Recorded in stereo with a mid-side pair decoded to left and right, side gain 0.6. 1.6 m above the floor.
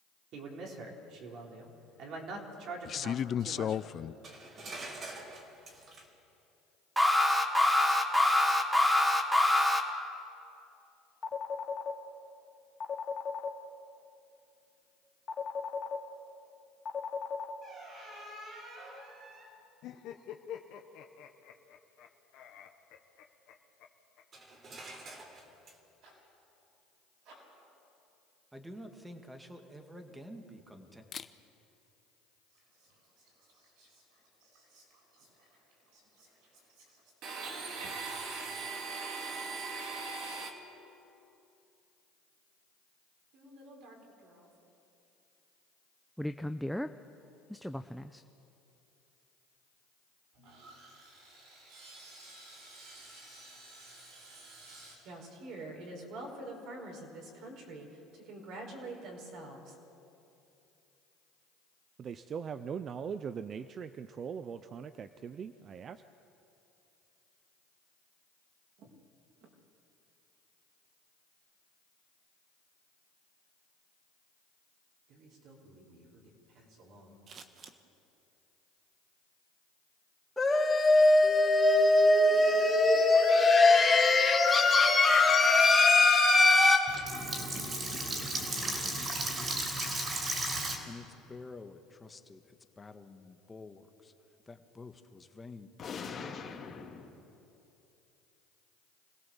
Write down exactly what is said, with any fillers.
He seated himself and I do not think I shall ever again be content. Two little darky girls. Would you come, dear? Mister Buffin asked. Just here, it is well for the farmers of this country to congratulate themselves. But they still have no knowledge of the nature and control of ultronic activity, I asked. Very stealthily, we heard it pass along. Its battling bulwarks. That boast was vain.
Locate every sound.
0.3 s a man speaking: 60° right, 4 m
2.9 s a man speaking: 40° left, 0.6 m
4.2 s cutlery clinking: 45° right, 4 m
7.0 s an alarm: 10° right, 2 m
11.2 s a phone ringing: 35° left, 2 m
17.6 s a squeak: 50° right, 5.5 m
19.8 s laughter: 60° left, 1.2 m
24.3 s cutlery clinking: 45° right, 3.5 m
26.0 s a zipper: 70° right, 8 m
28.5 s a man speaking: 15° right, 2 m
31.1 s a camera shutter: 30° left, 0.8 m
32.5 s whispering: 70° right, 9.5 m
37.2 s a blender: 65° right, 3 m
43.3 s a woman speaking: 65° right, 5.5 m
46.2 s a man speaking: 5° right, 0.6 m
50.3 s sawing: 70° right, 8 m
55.0 s a woman speaking: 65° right, 5 m
62.0 s a man speaking: 45° right, 0.6 m
68.8 s footsteps: 65° right, 6 m
75.1 s a man speaking: 65° right, 5 m
77.3 s scissors: 45° right, 1.4 m
80.4 s a scream: 5° left, 3.5 m
86.9 s a running tap: 40° right, 5 m
90.9 s a man speaking: 15° left, 1.4 m
95.8 s a gunshot: 35° left, 2.5 m